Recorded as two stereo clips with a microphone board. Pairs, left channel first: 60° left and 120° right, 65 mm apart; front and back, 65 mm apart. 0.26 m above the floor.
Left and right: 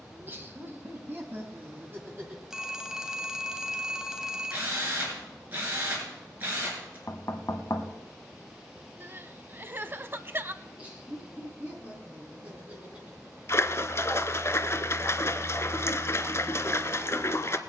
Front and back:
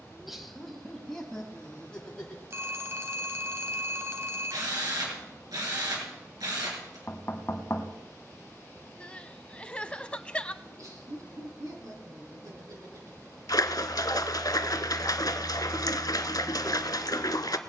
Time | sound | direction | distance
0.1 | laughter | 100° right | 1.3 m
2.5 | a phone ringing | 160° left | 0.6 m
4.5 | a drill | straight behind | 4 m
7.1 | knocking | 40° left | 1.1 m
9.0 | crying | 70° right | 0.5 m
10.6 | laughter | 175° left | 3 m
13.5 | a splash | 15° left | 0.6 m